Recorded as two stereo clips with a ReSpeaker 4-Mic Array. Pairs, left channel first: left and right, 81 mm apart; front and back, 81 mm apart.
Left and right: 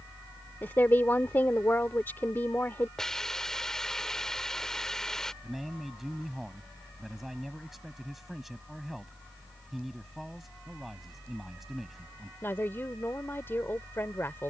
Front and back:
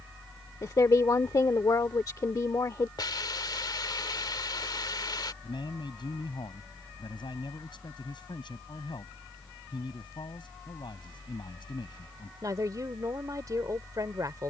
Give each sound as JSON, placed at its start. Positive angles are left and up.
{"t": 0.6, "sound": "a woman speaking", "azimuth_deg": 30}
{"t": 3.0, "sound": "a hiss", "azimuth_deg": 10}
{"t": 5.4, "sound": "a man speaking", "azimuth_deg": -5}
{"t": 12.4, "sound": "a woman speaking", "azimuth_deg": 145}